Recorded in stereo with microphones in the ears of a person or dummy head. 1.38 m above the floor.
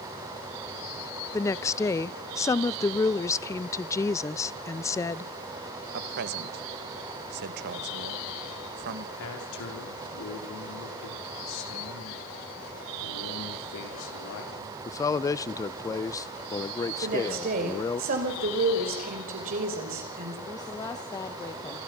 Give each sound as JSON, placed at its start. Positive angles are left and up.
{"t": 1.3, "sound": "a woman speaking", "side_deg": 20, "distance_m": 0.7}
{"t": 5.9, "sound": "a man speaking", "side_deg": -60, "distance_m": 1.3}
{"t": 9.2, "sound": "a man speaking", "side_deg": 75, "distance_m": 4.0}
{"t": 14.8, "sound": "a man speaking", "side_deg": 15, "distance_m": 0.8}
{"t": 17.0, "sound": "a woman speaking", "side_deg": -45, "distance_m": 5.0}
{"t": 20.5, "sound": "a woman speaking", "side_deg": 20, "distance_m": 1.3}